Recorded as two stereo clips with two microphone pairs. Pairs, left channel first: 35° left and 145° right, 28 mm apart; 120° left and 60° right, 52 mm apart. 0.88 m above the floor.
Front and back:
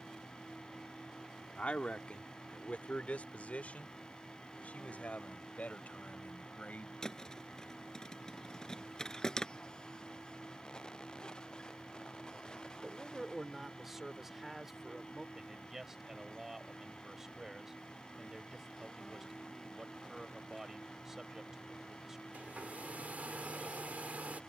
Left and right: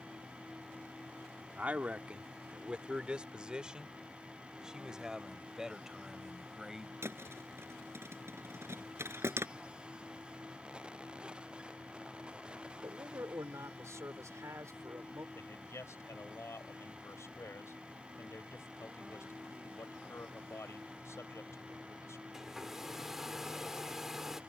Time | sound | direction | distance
1.5 | a man speaking | 5° right | ?
7.0 | a thud | 30° right | ?
12.8 | a man speaking | 65° right | ?
15.3 | a man speaking | 140° left | ?
22.3 | a hair dryer | 145° right | ?